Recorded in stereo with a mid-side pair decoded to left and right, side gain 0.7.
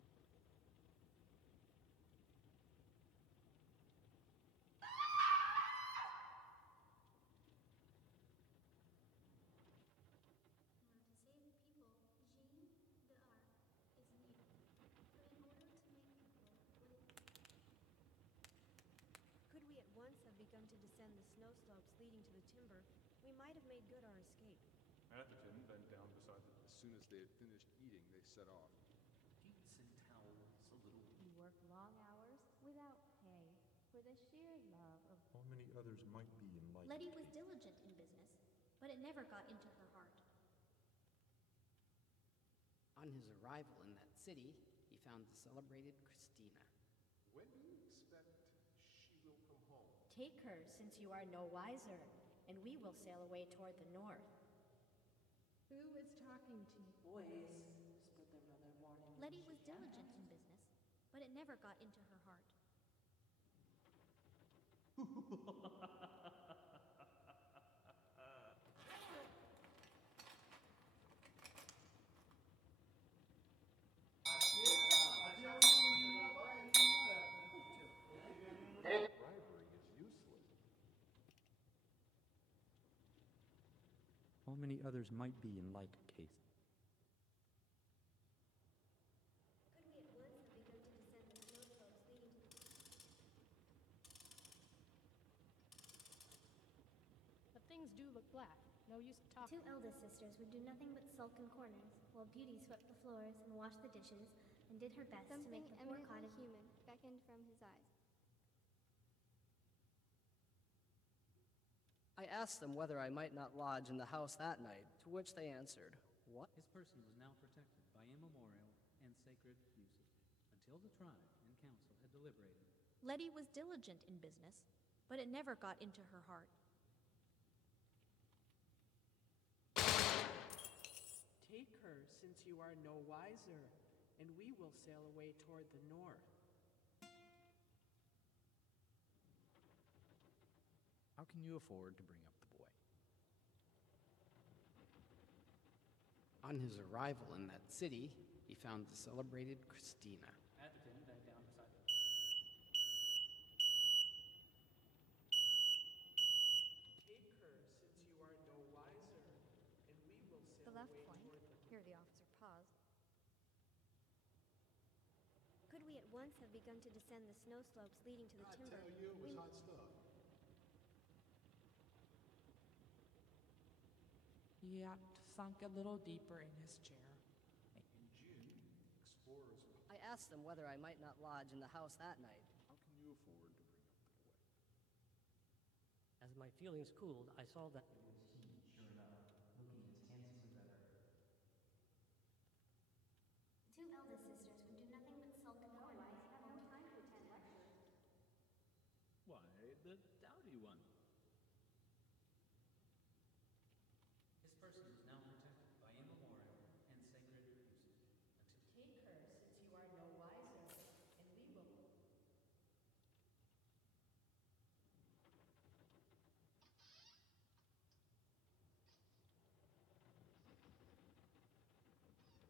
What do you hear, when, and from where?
4.8 s a scream: 60° right, 4 m; by 6.2 s 55° right, 5 m
10.8 s a woman speaking: 25° left, 6.5 m
17.1 s tapping: 15° right, 1.7 m
19.5 s a woman speaking: 5° right, 1.5 m
25.1 s a man speaking: 55° right, 3.5 m
26.6 s a man speaking: 50° left, 1.2 m
29.4 s a man speaking: 65° right, 4.5 m
31.2 s a woman speaking: 30° right, 1.7 m
35.3 s a man speaking: 50° left, 1.6 m
36.8 s a woman speaking: 25° right, 3 m
43.0 s a man speaking: 30° left, 1.2 m
47.2 s a man speaking: 55° right, 4 m
50.1 s a woman speaking: 15° right, 3 m
55.7 s a woman speaking: 10° right, 2.5 m
57.0 s a woman speaking: 5° left, 5.5 m
59.2 s a woman speaking: 10° right, 1.1 m
65.0 s laughter: 5° right, 1.5 m
68.7 s a zipper: 35° right, 3 m
74.2 s a bell: 15° right, 0.6 m
79.2 s a man speaking: 40° left, 1.8 m
84.5 s a man speaking: straight ahead, 0.7 m
89.7 s a woman speaking: 15° left, 8 m
91.3 s ticking: 15° left, 6 m
97.5 s a woman speaking: 30° left, 1.3 m
99.4 s a woman speaking: 25° right, 3.5 m
105.3 s a woman speaking: 5° right, 0.9 m
112.2 s a man speaking: 15° left, 0.7 m
116.6 s a man speaking: 10° left, 1.6 m
123.0 s a woman speaking: 20° right, 0.7 m
129.8 s a gunshot: 50° left, 0.8 m
131.4 s a woman speaking: 60° left, 1.1 m
137.0 s a guitar: 10° left, 2 m
141.2 s a man speaking: 40° left, 0.6 m
146.4 s a man speaking: 30° left, 0.9 m
150.6 s a man speaking: 25° right, 4.5 m
151.9 s an alarm: 15° right, 0.7 m
157.0 s a woman speaking: 5° left, 7 m
160.7 s a woman speaking: 45° right, 1.0 m
165.7 s a woman speaking: 5° left, 0.9 m
168.4 s a man speaking: 35° right, 4.5 m
174.6 s a woman speaking: 15° left, 1.6 m
177.9 s a man speaking: 55° right, 4.5 m
179.9 s a man speaking: 25° right, 0.6 m
182.7 s a man speaking: 10° left, 2.5 m
186.2 s a man speaking: 35° right, 1.2 m
187.9 s a man speaking: 30° right, 8.5 m
193.7 s a woman speaking: 20° left, 7.5 m
195.7 s a woman speaking: 50° right, 6 m
199.3 s a man speaking: 10° left, 1.7 m
204.4 s a man speaking: 60° right, 9 m
208.7 s a woman speaking: 60° right, 7.5 m
210.7 s footsteps: 10° left, 8.5 m
216.6 s a squeak: 30° right, 2.5 m